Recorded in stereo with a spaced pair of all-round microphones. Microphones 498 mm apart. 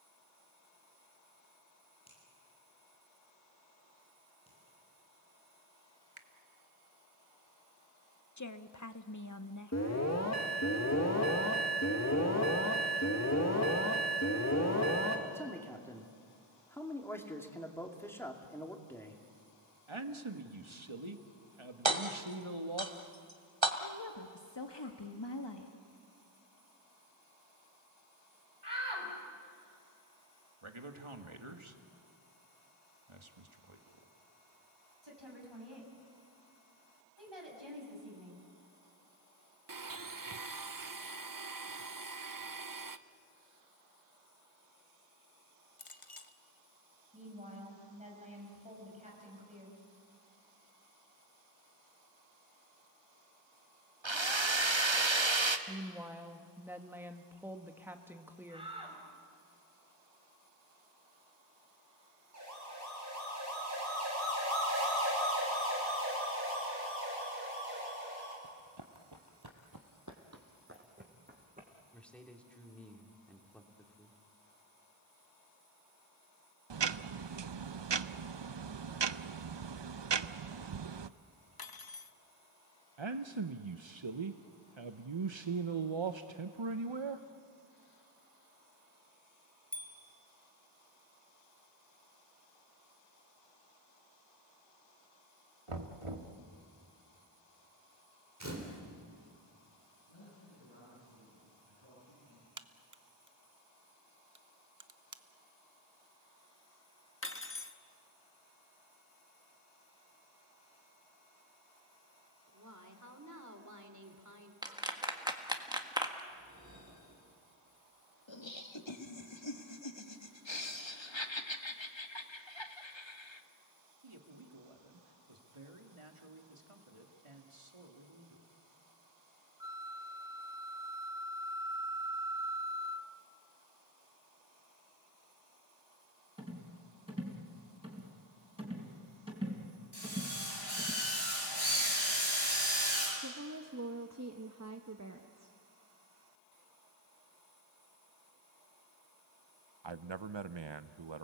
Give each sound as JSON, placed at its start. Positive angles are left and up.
{"t": 2.1, "sound": "a finger snap", "side_deg": 10, "distance_m": 9.0}
{"t": 6.2, "sound": "a finger snap", "side_deg": -70, "distance_m": 1.3}
{"t": 8.4, "sound": "a woman speaking", "side_deg": 35, "distance_m": 0.9}
{"t": 9.7, "sound": "an alarm", "side_deg": 30, "distance_m": 2.5}
{"t": 15.3, "sound": "a man speaking", "side_deg": 5, "distance_m": 2.5}
{"t": 19.9, "sound": "a man speaking", "side_deg": -70, "distance_m": 1.6}
{"t": 21.9, "sound": "hammering", "side_deg": -65, "distance_m": 1.8}
{"t": 23.8, "sound": "a woman speaking", "side_deg": 55, "distance_m": 1.5}
{"t": 28.6, "sound": "a shout", "side_deg": 55, "distance_m": 7.5}
{"t": 30.6, "sound": "a man speaking", "side_deg": -75, "distance_m": 1.9}
{"t": 35.0, "sound": "a woman speaking", "side_deg": -55, "distance_m": 5.5}
{"t": 39.7, "sound": "a blender", "side_deg": -40, "distance_m": 0.7}
{"t": 45.8, "sound": "a clink", "side_deg": 80, "distance_m": 1.1}
{"t": 47.1, "sound": "a woman speaking", "side_deg": -15, "distance_m": 7.0}
{"t": 54.0, "sound": "a drill", "side_deg": -65, "distance_m": 1.3}
{"t": 55.7, "sound": "a woman speaking", "side_deg": -5, "distance_m": 1.6}
{"t": 58.5, "sound": "a shout", "side_deg": -10, "distance_m": 6.0}
{"t": 62.3, "sound": "a siren", "side_deg": -35, "distance_m": 6.5}
{"t": 68.4, "sound": "running footsteps", "side_deg": -45, "distance_m": 2.0}
{"t": 71.9, "sound": "a man speaking", "side_deg": 0, "distance_m": 2.5}
{"t": 76.7, "sound": "ticking", "side_deg": -60, "distance_m": 0.6}
{"t": 81.6, "sound": "cutlery clinking", "side_deg": 45, "distance_m": 0.7}
{"t": 83.0, "sound": "a man speaking", "side_deg": -65, "distance_m": 0.8}
{"t": 89.7, "sound": "a bicycle bell", "side_deg": 5, "distance_m": 3.0}
{"t": 95.7, "sound": "knocking", "side_deg": -80, "distance_m": 1.8}
{"t": 98.4, "sound": "a camera shutter", "side_deg": -30, "distance_m": 4.0}
{"t": 100.1, "sound": "a man speaking", "side_deg": 75, "distance_m": 8.5}
{"t": 102.6, "sound": "a crack", "side_deg": -40, "distance_m": 0.8}
{"t": 107.2, "sound": "cutlery clinking", "side_deg": 25, "distance_m": 1.0}
{"t": 112.5, "sound": "a woman speaking", "side_deg": -35, "distance_m": 2.5}
{"t": 114.6, "sound": "a clap", "side_deg": -10, "distance_m": 1.6}
{"t": 116.3, "sound": "a whoosh", "side_deg": -45, "distance_m": 4.5}
{"t": 118.3, "sound": "laughter", "side_deg": 60, "distance_m": 1.8}
{"t": 124.0, "sound": "a man speaking", "side_deg": -80, "distance_m": 2.5}
{"t": 129.6, "sound": "a flute", "side_deg": -10, "distance_m": 0.5}
{"t": 136.4, "sound": "a rattle", "side_deg": -10, "distance_m": 4.0}
{"t": 139.9, "sound": "a drill", "side_deg": 50, "distance_m": 7.5}
{"t": 143.2, "sound": "a woman speaking", "side_deg": -35, "distance_m": 1.0}
{"t": 149.8, "sound": "a man speaking", "side_deg": -60, "distance_m": 0.7}